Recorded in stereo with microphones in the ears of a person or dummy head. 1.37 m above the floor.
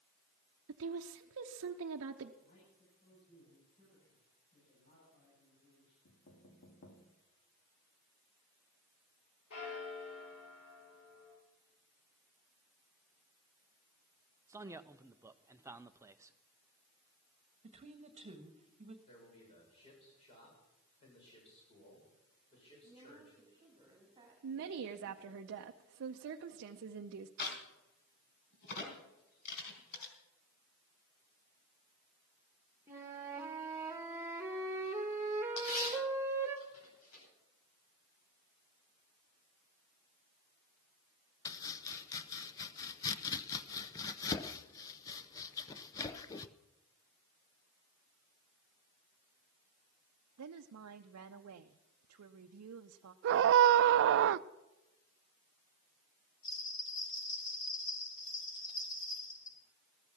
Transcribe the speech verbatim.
But there was simply something about the... Sonia opened the book and found the place. Between the two, he would... There will be the ship's shop, and the ship's school, the ship's yeah. church. Many years after her death, some circumstances induced... Then his mind ran away to a review of his father.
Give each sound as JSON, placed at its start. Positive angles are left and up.
{"t": 0.7, "sound": "a woman speaking", "side_deg": -60, "distance_m": 0.7}
{"t": 2.4, "sound": "a man speaking", "side_deg": 40, "distance_m": 9.5}
{"t": 6.0, "sound": "knocking", "side_deg": 50, "distance_m": 2.5}
{"t": 9.5, "sound": "a bell", "side_deg": 75, "distance_m": 5.5}
{"t": 14.5, "sound": "a man speaking", "side_deg": -10, "distance_m": 0.6}
{"t": 17.6, "sound": "a woman speaking", "side_deg": -35, "distance_m": 1.6}
{"t": 19.1, "sound": "a man speaking", "side_deg": 35, "distance_m": 6.5}
{"t": 22.8, "sound": "a woman speaking", "side_deg": -20, "distance_m": 2.5}
{"t": 24.4, "sound": "a woman speaking", "side_deg": -55, "distance_m": 0.6}
{"t": 27.4, "sound": "a crack", "side_deg": 50, "distance_m": 3.5}
{"t": 32.9, "sound": "a flute", "side_deg": -20, "distance_m": 1.6}
{"t": 35.6, "sound": "tearing paper", "side_deg": 80, "distance_m": 9.5}
{"t": 41.5, "sound": "chopping", "side_deg": 20, "distance_m": 0.6}
{"t": 50.4, "sound": "a woman speaking", "side_deg": -80, "distance_m": 0.6}
{"t": 53.2, "sound": "a scream", "side_deg": -65, "distance_m": 0.5}
{"t": 56.4, "sound": "a bell", "side_deg": 25, "distance_m": 4.5}